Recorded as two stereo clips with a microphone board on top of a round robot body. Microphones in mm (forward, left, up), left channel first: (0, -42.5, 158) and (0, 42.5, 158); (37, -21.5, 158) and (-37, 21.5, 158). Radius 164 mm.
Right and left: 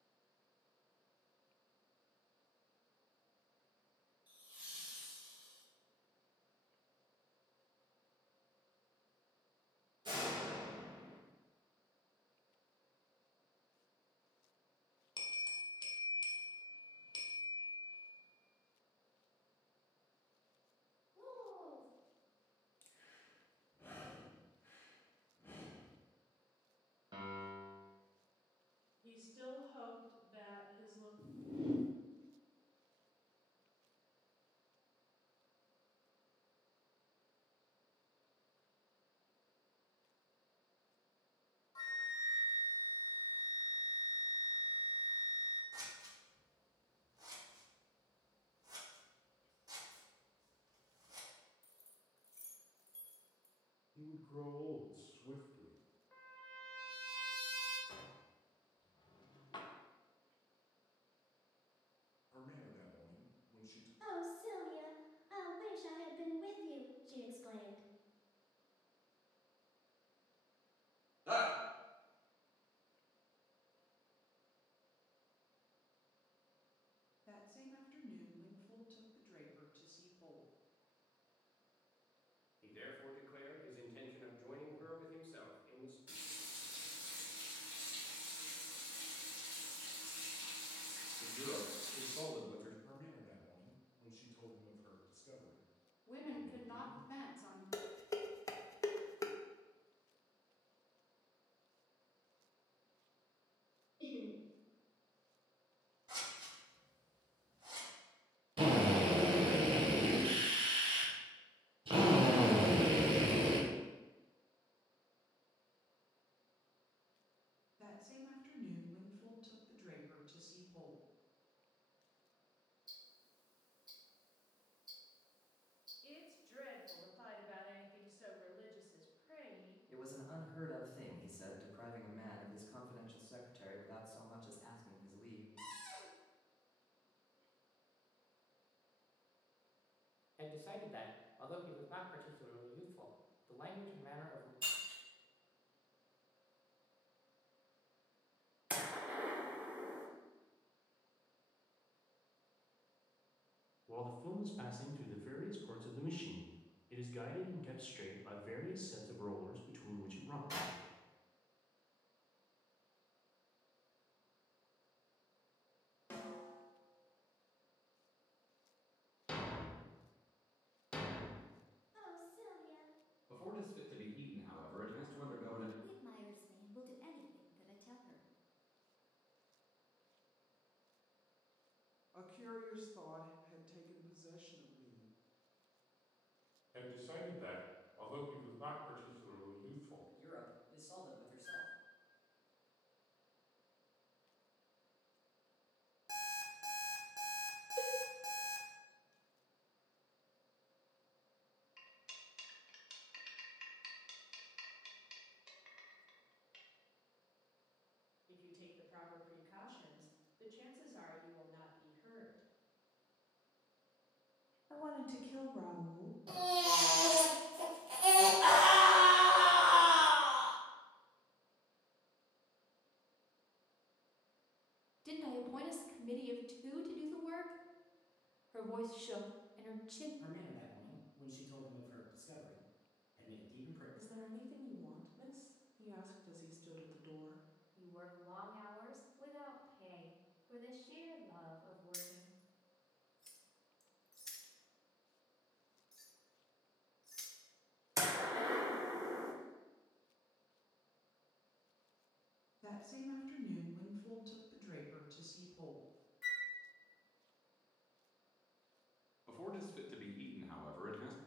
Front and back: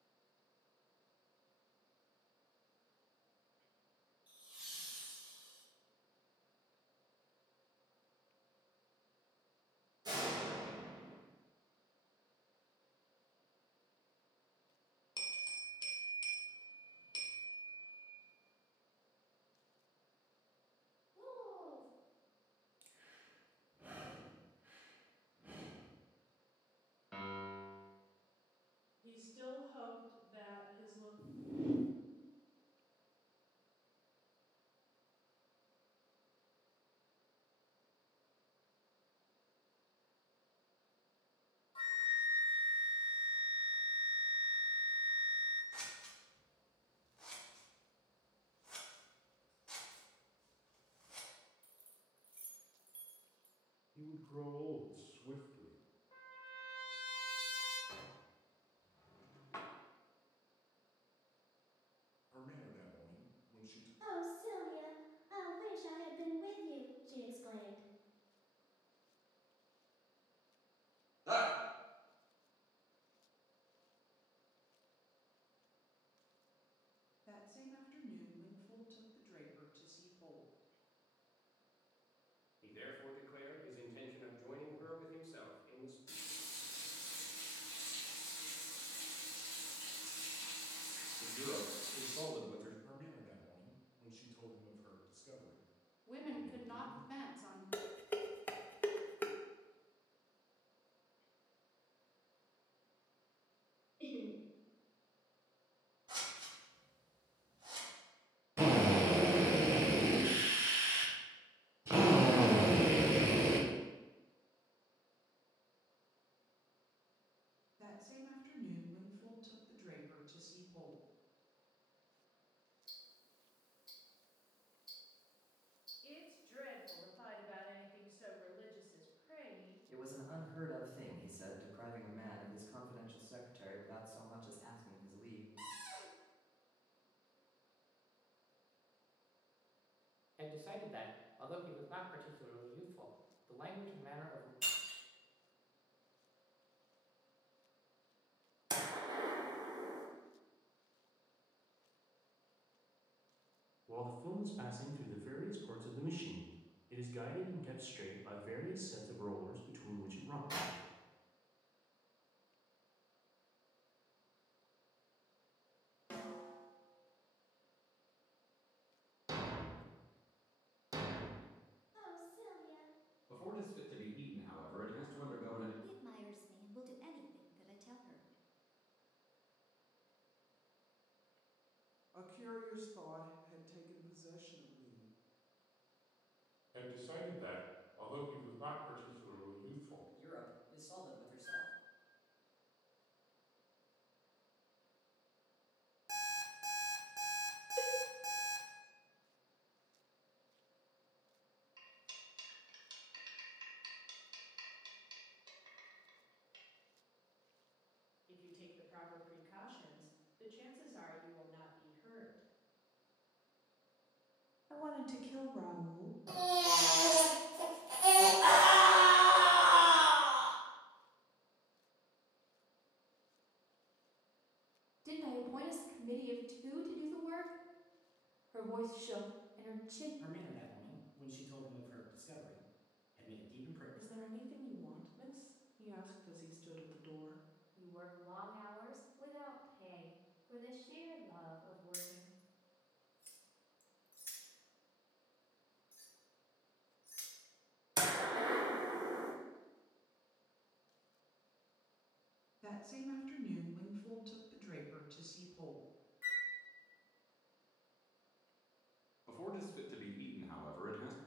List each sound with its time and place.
4.3 s laughter: 105° left, 1.4 m; by 5.7 s 25° right, 1.5 m
10.1 s a door slam: 115° left, 1.3 m
15.2 s a bell: 60° right, 0.7 m
21.1 s a woman speaking: 5° right, 1.8 m
22.8 s breathing: 145° right, 0.7 m
27.1 s a piano: 55° left, 0.7 m
29.0 s a woman speaking: 100° left, 1.5 m
31.2 s a whoosh: 85° left, 1.9 m
41.8 s a flute: 45° right, 0.5 m
45.7 s scissors: 50° left, 1.0 m
51.6 s keys jangling: 140° right, 0.9 m
54.0 s a man speaking: 120° right, 1.2 m
56.1 s a trumpet: 20° right, 0.7 m
57.9 s a drawer: 80° right, 0.7 m
62.3 s a man speaking: 65° right, 1.2 m
64.0 s a woman speaking: 175° left, 1.6 m
71.3 s a shout: 140° left, 1.6 m
77.3 s a woman speaking: 50° right, 1.0 m
82.6 s a man speaking: 25° right, 1.4 m
86.1 s a running tap: 20° left, 2.0 m
91.2 s a man speaking: 145° right, 1.0 m
92.8 s a man speaking: 115° right, 1.6 m
96.1 s a woman speaking: 110° right, 1.4 m
97.7 s dishes clattering: 85° right, 0.6 m
104.0 s laughter: 95° right, 1.3 m
106.1 s scissors: 120° left, 1.9 m
108.6 s a drill: 90° left, 0.9 m
117.8 s a woman speaking: 165° left, 1.9 m
122.9 s ticking: 55° left, 1.5 m
126.0 s a woman speaking: straight ahead, 1.5 m
129.9 s a man speaking: 165° right, 1.2 m
135.6 s a cupboard door: 160° right, 1.1 m
140.4 s a man speaking: 145° right, 1.0 m
144.6 s breaking glass: 60° left, 1.6 m
148.7 s a gunshot: 160° left, 0.8 m
153.9 s a man speaking: 160° right, 1.1 m
160.5 s knocking: 130° left, 1.9 m
166.1 s a snare drum: 70° right, 1.1 m
169.3 s a thud: 170° right, 0.6 m
171.9 s a woman speaking: straight ahead, 1.7 m
173.3 s a man speaking: 20° left, 1.8 m
175.8 s a woman speaking: 135° right, 0.9 m
182.1 s a woman speaking: 150° left, 1.0 m
186.7 s a man speaking: 140° left, 2.0 m
190.1 s a man speaking: 50° right, 1.3 m
191.4 s a flute: 95° left, 1.4 m
196.1 s an alarm clock: 115° left, 0.9 m
197.8 s a cowbell: 80° left, 0.6 m
201.8 s cutlery clinking: 170° left, 0.9 m
208.3 s a woman speaking: 75° left, 1.9 m
214.7 s a woman speaking: 105° right, 1.2 m
216.3 s a baby crying: 105° left, 1.0 m
218.4 s a scream: 155° left, 1.4 m
225.1 s a woman speaking: 175° right, 1.0 m
230.2 s a man speaking: 100° right, 1.6 m
234.0 s a woman speaking: 90° left, 1.0 m
237.8 s a woman speaking: 120° left, 1.7 m
241.9 s keys jangling: 10° right, 0.8 m
248.0 s a gunshot: 130° left, 1.0 m
252.6 s a woman speaking: 105° right, 1.9 m
256.2 s a flute: 175° left, 1.3 m
259.3 s a man speaking: 15° right, 1.1 m